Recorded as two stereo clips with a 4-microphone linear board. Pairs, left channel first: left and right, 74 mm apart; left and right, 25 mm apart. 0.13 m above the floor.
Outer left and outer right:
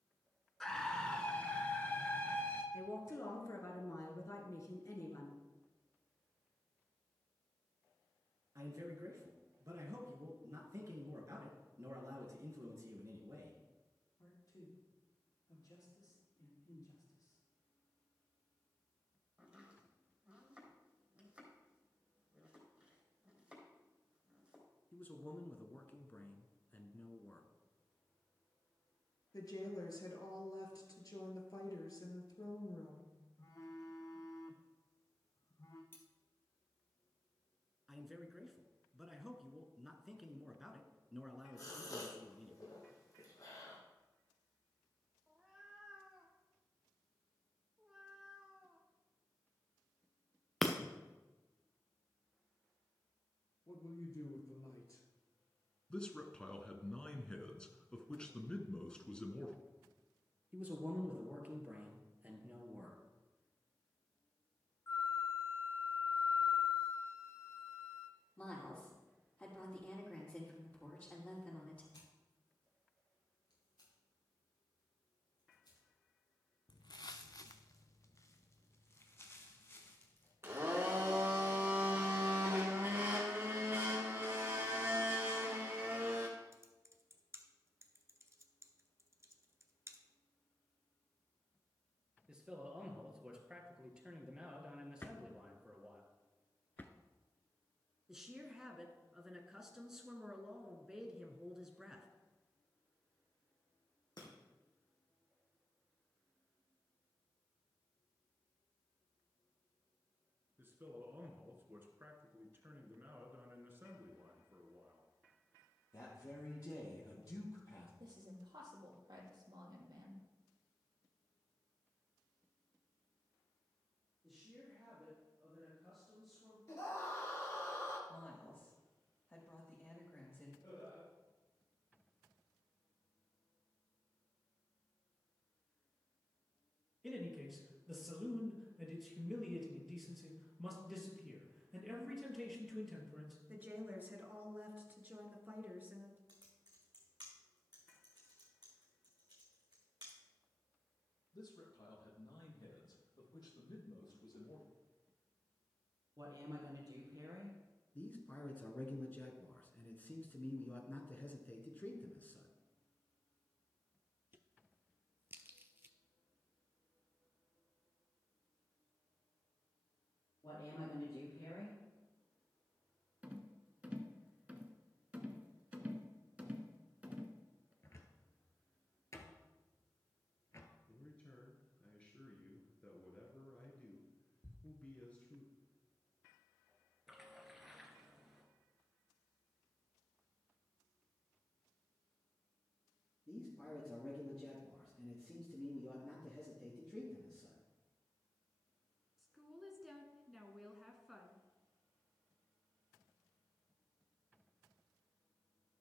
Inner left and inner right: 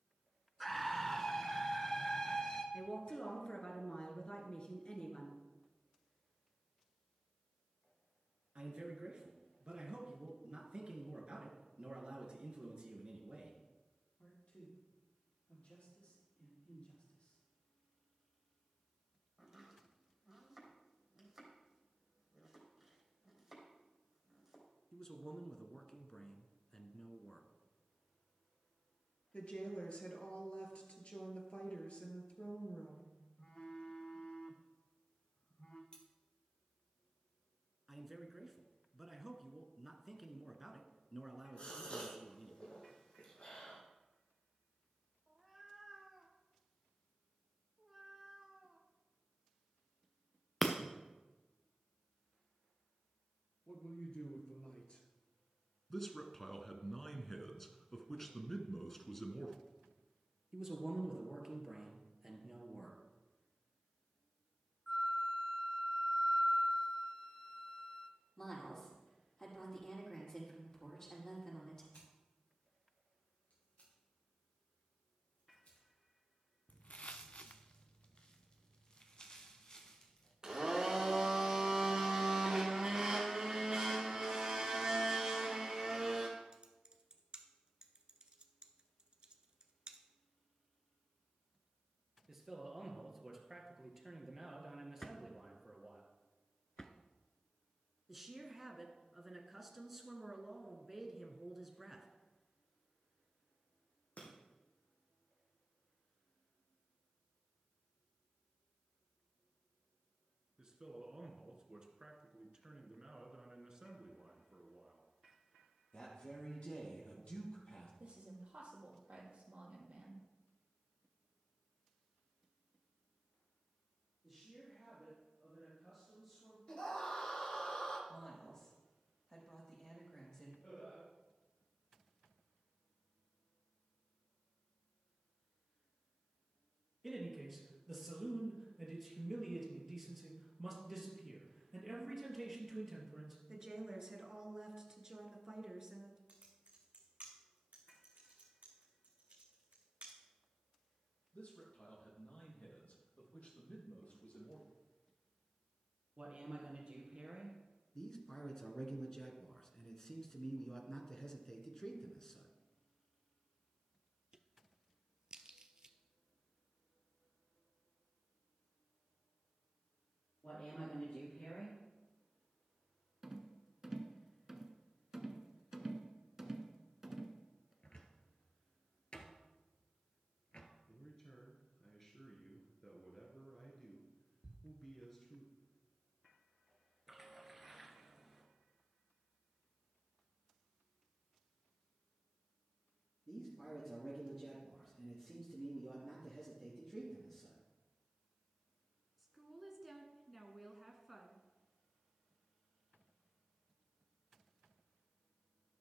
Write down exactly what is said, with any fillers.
They walked along for about a mile without meeting anyone. I am very grateful, but I hope you will not think any more about it, nor allow it to influence you in any way. Part two of Justice and Injustice. He was a woman with a working brain and no work. The jailers had all left to join the fighters in the throne room. I am very grateful, but I hope you will not think any more about it, nor allow it to influence you in any way. What will you do with the light? This reptile had nine heads, of which the midmost was immortal. He was a woman with a working brain and no work. Miles had brought the anagrams in from the porch and left them on the table. This fellow Umholtz was practically turning them out on an assembly line for a while. The sheer habit of an accustomed swimmer alone bade him hold his breath. This fellow Umholtz was practically turning them out on an assembly line for a while. That very day, a duke passed. This is impossible, cried the small young man. The sheer habit of an accustomed swimmer... Miles had brought the anagrams in. In any case, the saloon and its humiliating indecency must disappear, and every temptation to intemperance... The jailers had all left to join the fighters and... This reptile had nine heads, of which the midmost was immortal. What am I going to do, Perry? These pirates are regular jaguars, and it seems to me we ought not to hesitate to treat them as such. What am I going to do, Perry? In return, I assure you that whatever I do will be as true. These pirates are regular jaguars, and it seems to me we ought not to hesitate to treat them as such. School is done, now we'll have fun.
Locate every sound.
0.6 s a scream: 5° left (ahead or behind), 1.6 m; by 2.6 s 35° left (ahead or behind), 2.5 m
2.7 s a woman speaking: 45° left (ahead or behind), 1.8 m
8.6 s a man speaking: 45° right (ahead or behind), 2 m
14.2 s a man speaking: 55° left (ahead or behind), 4.5 m
19.4 s chopping: 15° right (ahead or behind), 3.5 m
24.9 s a man speaking: 25° left (ahead or behind), 1.2 m
29.3 s a woman speaking: 55° left (ahead or behind), 2.5 m
33.4 s a phone buzzing: 50° left (ahead or behind), 1.2 m
35.9 s cutlery clinking: 30° left (ahead or behind), 1.8 m
37.9 s a man speaking: centre (ahead or behind), 1.2 m
41.6 s a gasp: 50° left (ahead or behind), 4 m
45.3 s a cat meowing: 5° right (ahead or behind), 1.9 m
50.6 s breaking glass: centre (ahead or behind), 1.5 m
53.7 s a man speaking: 50° left (ahead or behind), 2.5 m
55.9 s a man speaking: 15° left (ahead or behind), 1.1 m
60.5 s a man speaking: 25° right (ahead or behind), 2.5 m
64.9 s a flute: 40° left (ahead or behind), 1.2 m
68.4 s a woman speaking: 20° left (ahead or behind), 5 m
71.9 s scissors: 70° left (ahead or behind), 5.5 m
76.7 s footsteps: 80° left, 0.7 m; by 80.3 s 30° left (ahead or behind), 3 m
80.4 s a blender: 35° right (ahead or behind), 2.5 m
86.5 s typing on a keyboard: 40° right (ahead or behind), 1.0 m
92.3 s a man speaking: 15° right (ahead or behind), 2.5 m
95.0 s a drawer: 25° left (ahead or behind), 0.8 m
98.1 s a woman speaking: 5° right (ahead or behind), 1.3 m
104.2 s breaking glass: 80° left, 3.5 m
110.6 s a man speaking: 30° right (ahead or behind), 1.7 m
115.9 s a man speaking: 50° left (ahead or behind), 3.5 m
118.0 s a woman speaking: 70° right (ahead or behind), 3.5 m
124.2 s a woman speaking: centre (ahead or behind), 4 m
126.7 s a scream: 40° left (ahead or behind), 1.8 m
128.1 s a woman speaking: 25° left (ahead or behind), 5 m
130.6 s laughter: 50° left (ahead or behind), 5.5 m
137.0 s a man speaking: centre (ahead or behind), 3 m
143.5 s a woman speaking: 25° right (ahead or behind), 1.9 m
146.3 s typing on a keyboard: 65° right (ahead or behind), 2.5 m
151.3 s a man speaking: 75° left (ahead or behind), 4 m
156.2 s a woman speaking: 60° right (ahead or behind), 2.5 m
157.9 s a man speaking: 25° left (ahead or behind), 1.5 m
164.3 s a crack: 30° right (ahead or behind), 0.8 m
170.4 s a woman speaking: 50° left (ahead or behind), 6 m
173.2 s a rattle: 20° right (ahead or behind), 1.2 m
177.8 s a cupboard door: 40° left (ahead or behind), 1.3 m
180.9 s a man speaking: 20° left (ahead or behind), 1.9 m
184.4 s a thud: 35° right (ahead or behind), 1.2 m
187.1 s a splash: 5° right (ahead or behind), 1.9 m
193.3 s a man speaking: 5° left (ahead or behind), 3 m
199.2 s a woman speaking: centre (ahead or behind), 1.2 m